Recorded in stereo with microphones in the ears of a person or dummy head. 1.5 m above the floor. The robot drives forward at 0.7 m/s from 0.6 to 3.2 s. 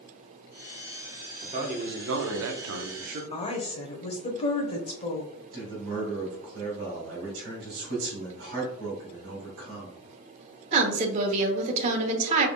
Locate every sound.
1.4 s a man speaking: 40° right (ahead or behind), 1.0 m; by 3.2 s 50° right (ahead or behind), 0.8 m
3.3 s a woman speaking: 30° left (ahead or behind), 0.9 m
5.5 s a man speaking: 60° right (ahead or behind), 2 m
10.7 s a woman speaking: 35° right (ahead or behind), 0.8 m